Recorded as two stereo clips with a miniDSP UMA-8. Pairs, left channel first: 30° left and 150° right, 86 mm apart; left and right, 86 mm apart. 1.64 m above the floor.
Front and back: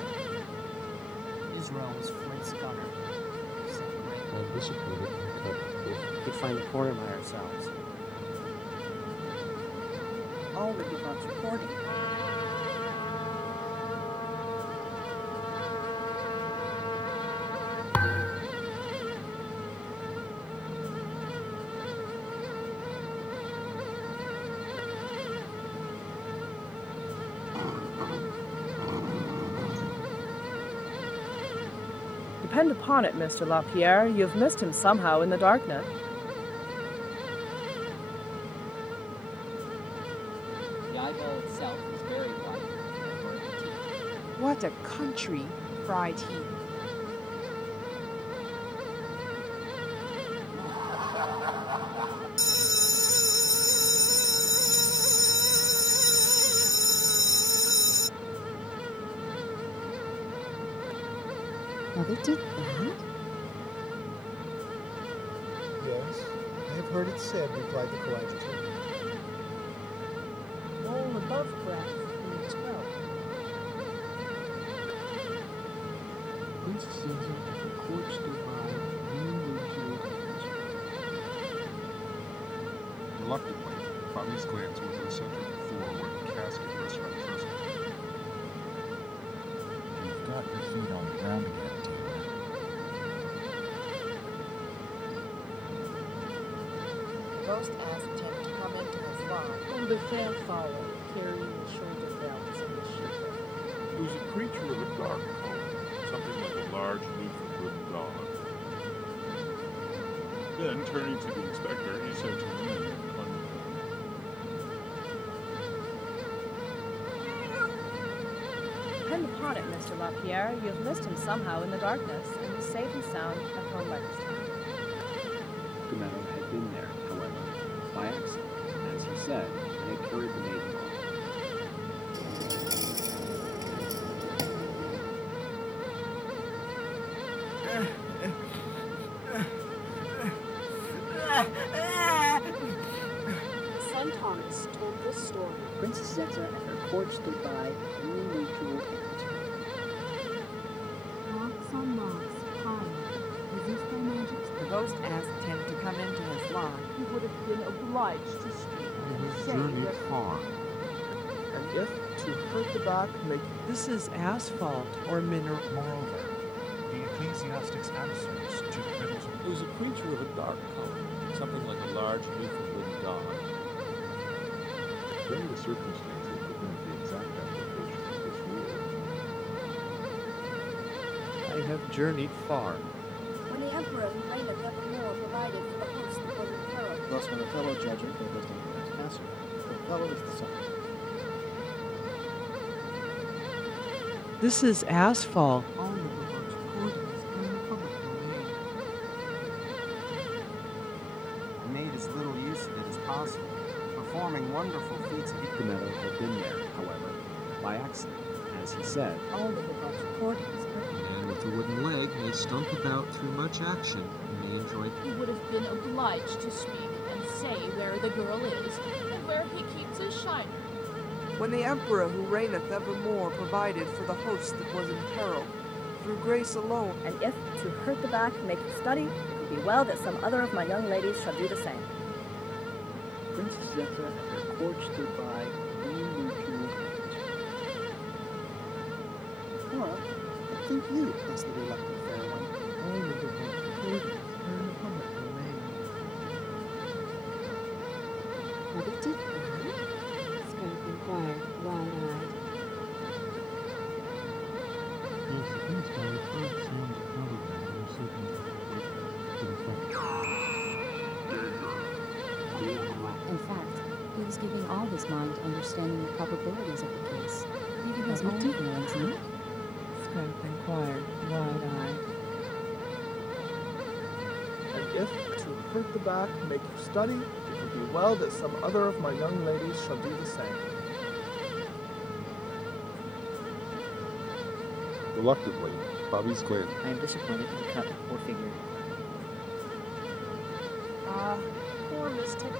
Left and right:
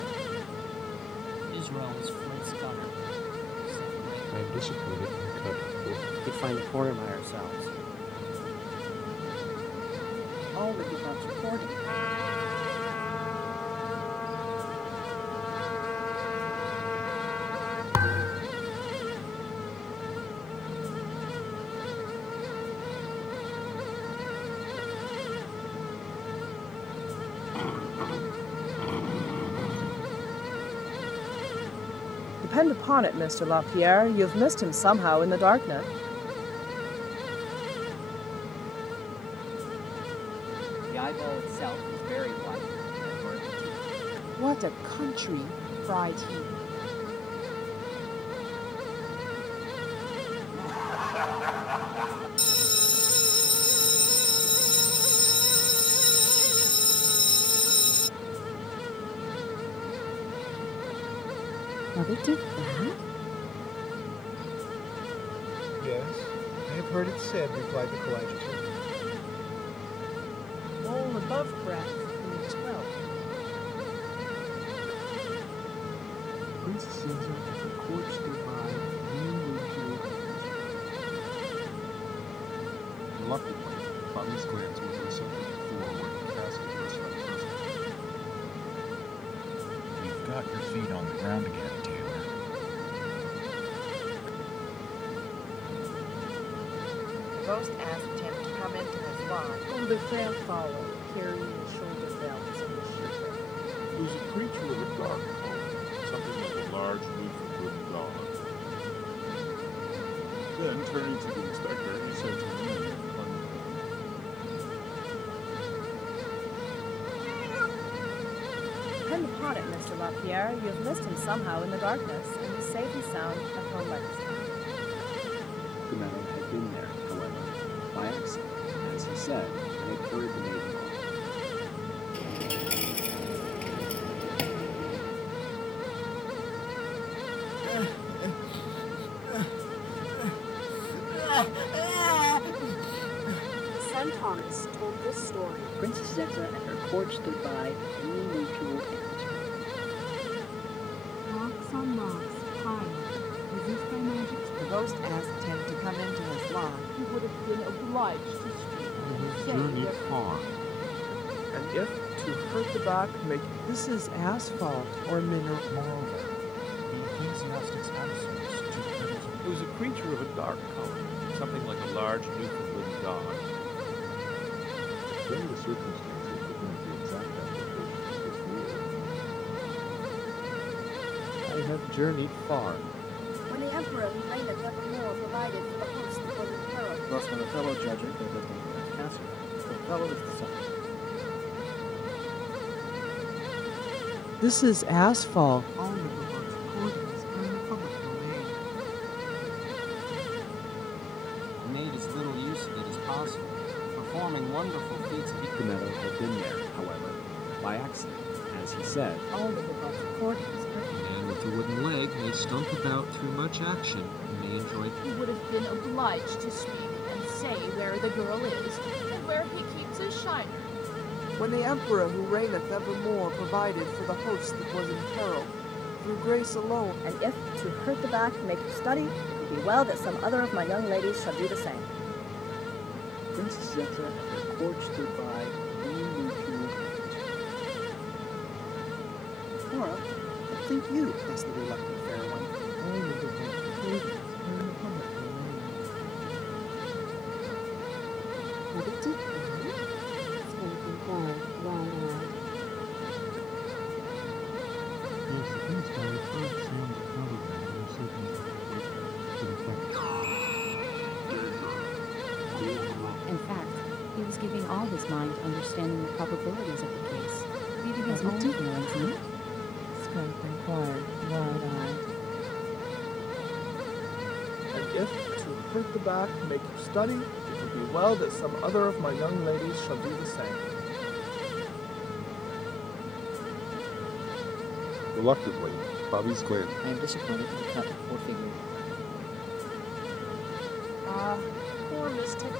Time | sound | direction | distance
1.5 | a man speaking | 105° right | ?
4.3 | a man speaking | 5° left | ?
6.2 | a man speaking | 25° right | ?
10.5 | a woman speaking | 90° right | ?
11.9 | a trumpet | 20° left | ?
17.9 | a thud | 40° right | ?
27.6 | a sliding door | 160° left | ?
32.4 | a woman speaking | 40° right | ?
40.9 | a man speaking | 30° left | ?
44.4 | a woman speaking | 55° right | ?
50.5 | laughter | straight behind | ?
52.4 | a bell | 75° left | ?
62.0 | a woman speaking | 25° left | ?
65.8 | a man speaking | 165° left | ?
70.8 | a woman speaking | 175° right | ?
76.6 | a man speaking | 145° right | ?
83.2 | a man speaking | 55° right | ?
90.0 | a man speaking | straight behind | ?
97.4 | a woman speaking | 170° right | ?
99.7 | a woman speaking | 135° right | ?
104.0 | a man speaking | 95° left | ?
110.6 | a man speaking | 50° right | ?
117.2 | a cat meowing | 160° right | ?
119.0 | a woman speaking | 40° right | ?
125.9 | a man speaking | 140° left | ?
132.1 | a dropped coin | 165° left | ?
137.6 | crying | 100° left | ?
143.7 | a woman speaking | 150° right | ?
145.8 | a man speaking | 165° left | ?
151.3 | a woman speaking | 170° left | ?
154.6 | a woman speaking | 40° right | ?
157.0 | a woman speaking | 100° right | ?
158.9 | a man speaking | 105° right | ?
161.5 | a woman speaking | 25° left | ?
163.7 | a woman speaking | 125° left | ?
165.7 | a man speaking | 70° right | ?
169.4 | a man speaking | 165° right | ?
175.3 | a man speaking | 50° right | ?
181.4 | a man speaking | 120° left | ?
183.5 | a woman speaking | 135° right | ?
187.1 | a man speaking | 25° left | ?
194.4 | a woman speaking | 105° left | ?
195.8 | a woman speaking | 140° right | ?
201.6 | a man speaking | 90° right | ?
205.6 | a man speaking | 155° left | ?
209.3 | a woman speaking | 130° right | ?
210.9 | a man speaking | 115° right | ?
215.0 | a woman speaking | 50° left | ?
221.4 | a woman speaking | 125° left | ?
227.0 | a woman speaking | 40° right | ?
233.3 | a man speaking | 140° left | ?
239.7 | a man speaking | 175° left | ?
242.8 | a woman speaking | 70° right | ?
248.7 | a woman speaking | 55° right | ?
255.3 | a man speaking | 125° right | ?
259.9 | an alarm | 90° right | ?
263.3 | a woman speaking | 165° left | ?
268.1 | a woman speaking | 40° right | ?
274.7 | a woman speaking | 65° left | ?
285.2 | a man speaking | 125° right | ?
286.8 | a man speaking | 85° right | ?
291.1 | a woman speaking | 150° left | ?